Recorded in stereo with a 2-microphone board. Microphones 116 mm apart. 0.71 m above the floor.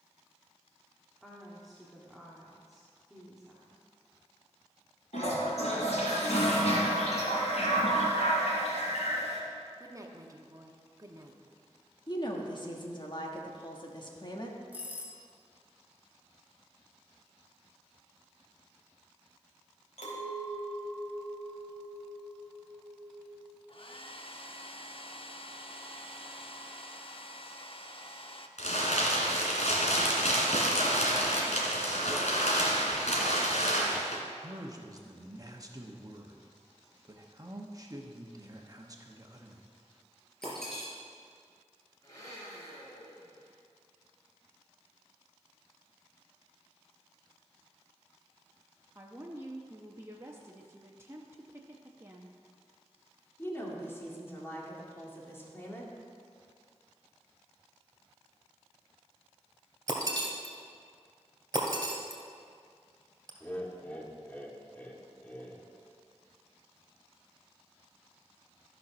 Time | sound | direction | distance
1.2 | a woman speaking | centre (ahead or behind) | 1.4 m
5.1 | a toilet flushing | 70° left (ahead or behind) | 3.5 m
9.8 | a woman speaking | 30° right (ahead or behind) | 1.0 m
12.1 | a woman speaking | 40° left (ahead or behind) | 1.3 m
14.7 | a doorbell | 15° right (ahead or behind) | 0.9 m
20.0 | a clink | 70° left (ahead or behind) | 2.5 m
23.7 | a hair dryer | 50° left (ahead or behind) | 0.6 m
28.6 | crumpling | 75° left (ahead or behind) | 1.9 m
34.4 | a man speaking | 30° right (ahead or behind) | 1.0 m
40.4 | breaking glass | 5° left (ahead or behind) | 4.5 m
42.0 | a blender | 30° left (ahead or behind) | 4 m
49.0 | a woman speaking | 20° right (ahead or behind) | 0.7 m
53.4 | a woman speaking | 20° left (ahead or behind) | 2 m
59.9 | breaking glass | 30° right (ahead or behind) | 1.9 m
63.4 | laughter | 10° left (ahead or behind) | 1.4 m